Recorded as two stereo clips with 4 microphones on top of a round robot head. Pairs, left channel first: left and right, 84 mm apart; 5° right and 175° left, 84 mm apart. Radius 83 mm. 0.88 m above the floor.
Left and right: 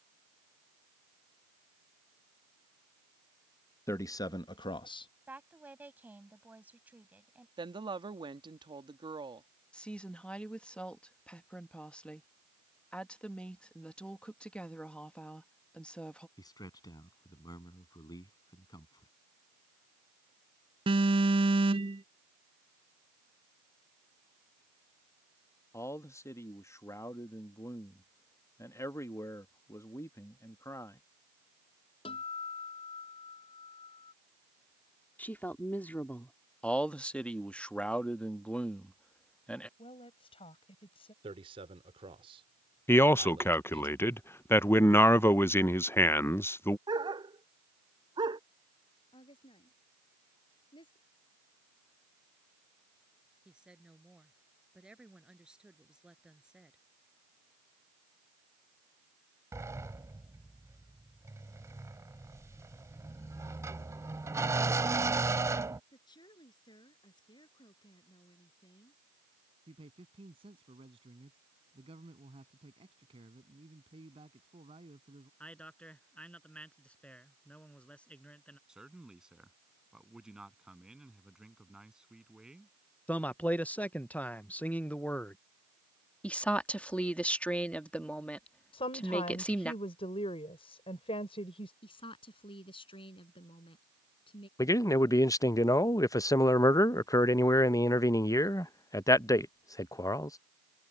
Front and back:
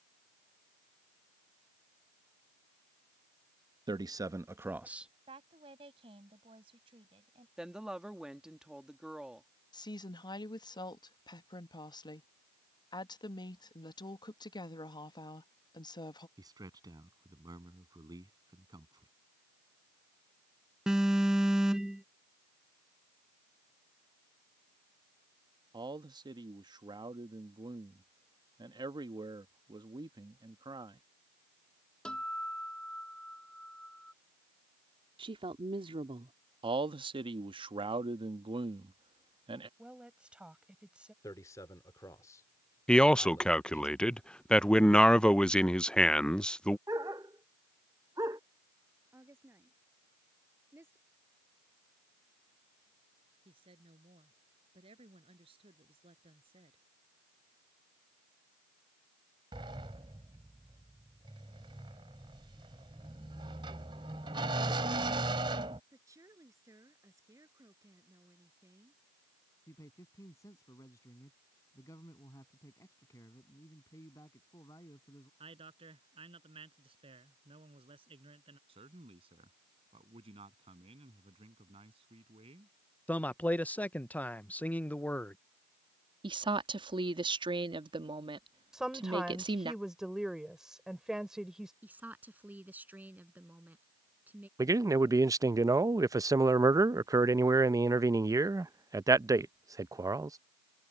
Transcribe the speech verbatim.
thirty-seven across. Back the way they came, the boys retreated, and then the lover went and told the girl. Season highly with salt, pepper, and parsley. Add to the meat and let all cook together a half hour and serve hot. He stretched out with a murmur of relief and comfort. All the city was shrouded in gloom, and everywhere was weeping and crying. She felt miserable. All the city was shrouded in gloom, and well, let's talk if it's thirty-seven across. He also calculated that when Narva was in his hands, the August ninth. Miss He said no more, but everyone understood what was left unsaid. But surely, sir, a scarecrow can't know anything. You pay fifteen cents for registering it. The government will have to take extra care of it and even pay you back its full value for the... Aye, doctor. I'm not the man to despair. No one was less ignorant than... Certainly, sir. But would you not come in and have a drink of nice sweet whey? Some I played a second time, singing the word. He sought to flee the strain of the moment. Sometimes to make it seem he was delirious and fancied he... He sought to flee the strain of the moment. To make... It would be interesting to know if a similar murder occurred anywhere in the intervening year. At that date, said Quarles.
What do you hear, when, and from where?
3.9 s a man speaking: 145° left; by 5.1 s 90° left
5.3 s a woman speaking: 160° right
7.6 s a woman speaking: 105° right
9.7 s a woman speaking: 15° left
16.4 s a man speaking: 130° left
20.9 s an alarm: 100° right
25.7 s a man speaking: 145° left
32.0 s a guitar: 75° left
35.2 s a woman speaking: 160° left
36.6 s a man speaking: 165° left
39.8 s a woman speaking: 95° left
41.2 s a man speaking: 70° right
42.9 s a man speaking: 65° left
46.9 s a dog barking: 125° right
49.1 s a woman speaking: 110° left
53.5 s a woman speaking: 170° right
59.5 s a sliding door: 145° right
65.9 s a woman speaking: 120° left
69.7 s a man speaking: 70° right
75.4 s a man speaking: 165° left
78.7 s a man speaking: 170° right
83.1 s a man speaking: 40° left
86.2 s a woman speaking: 165° left
88.7 s a woman speaking: 90° left
91.8 s a woman speaking: 105° left
94.6 s a man speaking: 130° left